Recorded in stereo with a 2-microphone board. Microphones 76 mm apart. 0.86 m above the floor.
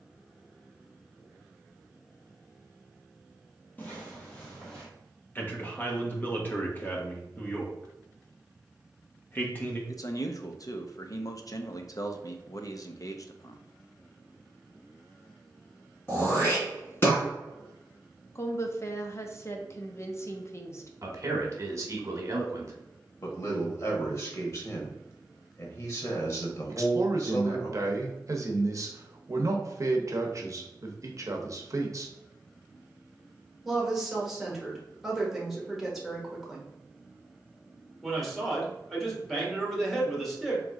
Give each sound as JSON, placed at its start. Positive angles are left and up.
{"t": 3.8, "sound": "footsteps", "side_deg": 25, "distance_m": 1.2}
{"t": 5.3, "sound": "a man speaking", "side_deg": 25, "distance_m": 1.0}
{"t": 9.9, "sound": "a man speaking", "side_deg": 50, "distance_m": 0.5}
{"t": 16.1, "sound": "throat clearing", "side_deg": 30, "distance_m": 2.0}
{"t": 18.4, "sound": "a woman speaking", "side_deg": 35, "distance_m": 0.6}
{"t": 21.0, "sound": "a man speaking", "side_deg": -40, "distance_m": 1.0}
{"t": 23.2, "sound": "a man speaking", "side_deg": 40, "distance_m": 1.3}
{"t": 26.7, "sound": "a man speaking", "side_deg": -45, "distance_m": 0.8}
{"t": 33.6, "sound": "a woman speaking", "side_deg": 0, "distance_m": 1.4}
{"t": 38.0, "sound": "a man speaking", "side_deg": 5, "distance_m": 1.6}